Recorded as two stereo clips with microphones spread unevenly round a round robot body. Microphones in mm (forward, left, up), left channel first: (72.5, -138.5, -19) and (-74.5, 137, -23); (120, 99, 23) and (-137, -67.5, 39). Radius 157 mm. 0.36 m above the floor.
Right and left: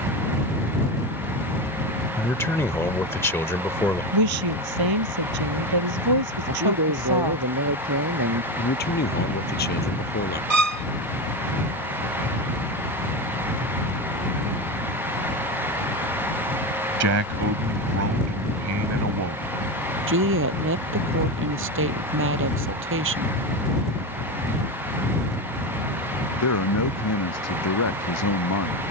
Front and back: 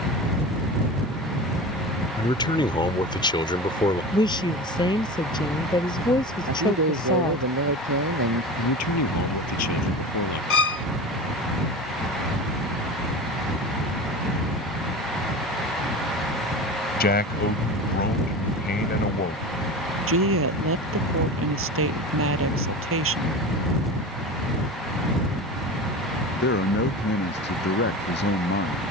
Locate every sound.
2.2 s a man speaking: 5° left
4.1 s a woman speaking: 110° left
6.5 s a man speaking: 165° left
8.6 s a man speaking: 5° right
10.5 s a violin: 80° left
17.0 s a man speaking: 85° left
20.1 s a woman speaking: 165° left
26.4 s a man speaking: 25° right